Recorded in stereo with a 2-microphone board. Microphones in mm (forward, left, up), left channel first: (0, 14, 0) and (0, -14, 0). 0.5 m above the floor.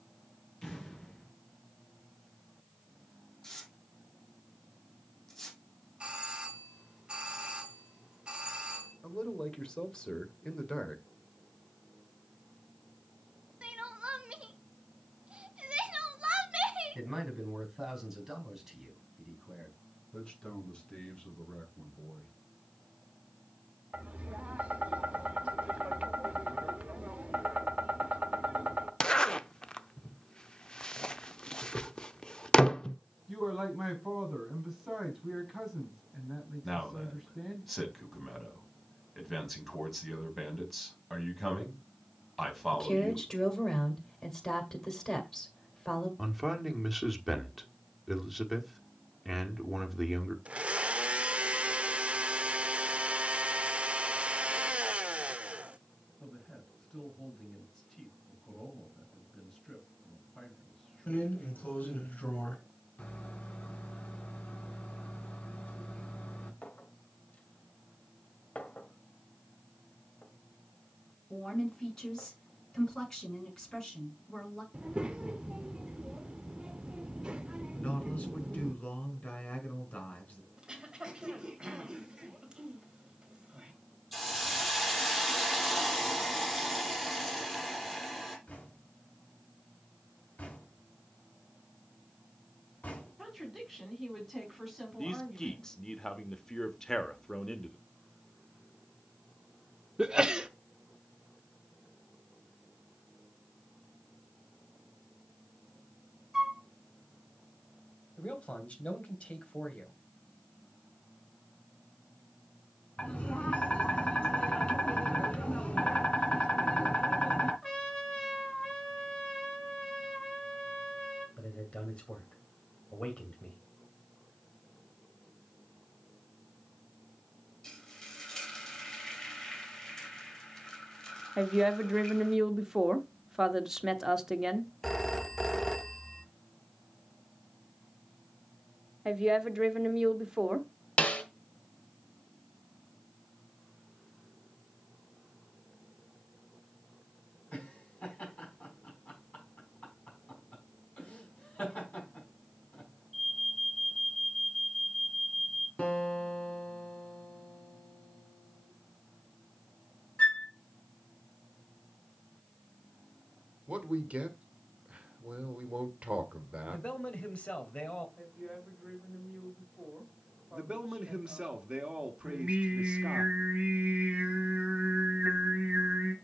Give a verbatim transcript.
A little like yourself, sir, in the dark. They don't love me. They don't love me. It might have been worth thousands of dollars to you, he declared. Let's down the staves of the Raccoon Boy. You are like my father, and besides, we are cousins, and that makes now us then, understand. Said Cucumetto, advancing towards the other bandits. Are you coming? I follow. The carriage you. drove around and stopped at the steps, followed. On finding Missus Bennet, Elizabeth, and one of the younger. Of the head, still holding in its teeth the coromo that had been stripped from the fibrous. Opening and closing a drawer. Worn in features, complexion, and expression were lucky. Nautilus would do long diagonal dives. Contradiction he would take for simple These arguments. Geeks need having the fear of terror thrown into them. The real plunge no one can take for you. But it had done its work, awakened me. Have you ever driven a mule before? Father de Smet asked again. Have you ever driven a mule before? What we get? Well, we won't talk of that. The bellman himself, they all... Have you ever driven a mule before? The bellman himself, they all praised the sky.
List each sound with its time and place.
0.6 s an explosion: 25° left (ahead or behind), 5.5 m
3.4 s tearing paper: 15° left (ahead or behind), 3.5 m
6.0 s a doorbell: 35° right (ahead or behind), 1.7 m
9.0 s a man speaking: 30° left (ahead or behind), 1.6 m
13.6 s crying: 40° right (ahead or behind), 0.9 m
16.9 s a man speaking: 10° right (ahead or behind), 4 m
20.1 s a man speaking: 35° left (ahead or behind), 4 m
23.9 s tapping: 55° right (ahead or behind), 1.0 m
29.0 s a zipper: 30° left (ahead or behind), 0.6 m
33.3 s a man speaking: 5° right (ahead or behind), 4.5 m
36.6 s a man speaking: 5° left (ahead or behind), 3.5 m
42.7 s a woman speaking: 30° left (ahead or behind), 1.8 m
46.2 s a man speaking: 5° left (ahead or behind), 1.4 m
50.5 s a blender: 50° right (ahead or behind), 0.6 m
56.2 s a man speaking: 20° left (ahead or behind), 6.5 m
61.1 s a drawer: 85° left, 3 m
63.0 s a microwave: 70° left (ahead or behind), 3 m
66.6 s a clink: 55° left (ahead or behind), 1.2 m
71.3 s a woman speaking: 20° left (ahead or behind), 6.5 m
74.7 s a child speaking: 35° right (ahead or behind), 0.6 m
77.7 s a man speaking: 60° left (ahead or behind), 4.5 m
80.6 s throat clearing: 30° right (ahead or behind), 2.5 m
84.1 s a hiss: 5° left (ahead or behind), 5 m
88.5 s knocking: 65° left (ahead or behind), 3 m
93.2 s a woman speaking: centre (ahead or behind), 4 m
95.0 s a man speaking: 25° left (ahead or behind), 1.1 m
100.0 s a sneeze: 25° right (ahead or behind), 0.8 m
106.3 s a flute: 15° right (ahead or behind), 0.6 m
108.2 s a man speaking: 50° left (ahead or behind), 3 m
113.0 s tapping: 45° left (ahead or behind), 2.5 m
117.6 s a trumpet: 25° left (ahead or behind), 3.5 m
121.4 s a man speaking: 40° left (ahead or behind), 2 m
127.6 s frying: 25° left (ahead or behind), 2.5 m
131.4 s a woman speaking: 15° right (ahead or behind), 0.9 m
134.8 s a phone ringing: 15° left (ahead or behind), 0.7 m
139.1 s a woman speaking: 20° right (ahead or behind), 0.9 m
141.0 s a snare drum: 55° left (ahead or behind), 1.5 m
147.5 s laughter: 50° left (ahead or behind), 5 m
153.1 s an alarm: 5° left (ahead or behind), 6.5 m
155.8 s a guitar: 40° left (ahead or behind), 3 m
160.2 s a flute: 50° left (ahead or behind), 1.6 m
163.7 s a man speaking: 50° right (ahead or behind), 1.8 m
166.7 s a man speaking: 50° left (ahead or behind), 2 m
168.2 s a woman speaking: 10° right (ahead or behind), 3.5 m
170.5 s a man speaking: 35° right (ahead or behind), 1.4 m
172.2 s singing: 50° right (ahead or behind), 2 m